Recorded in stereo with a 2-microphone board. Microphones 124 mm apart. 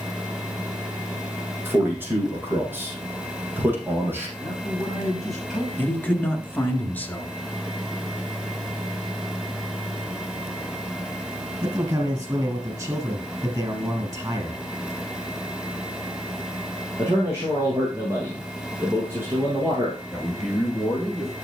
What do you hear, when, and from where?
1.6 s a man speaking: 15° right (ahead or behind), 4.5 m
4.4 s a man speaking: centre (ahead or behind), 7 m
5.8 s a man speaking: 15° left (ahead or behind), 1.8 m
11.6 s a man speaking: 25° right (ahead or behind), 2.5 m
17.0 s a man speaking: 20° right (ahead or behind), 3 m
20.1 s a man speaking: centre (ahead or behind), 3 m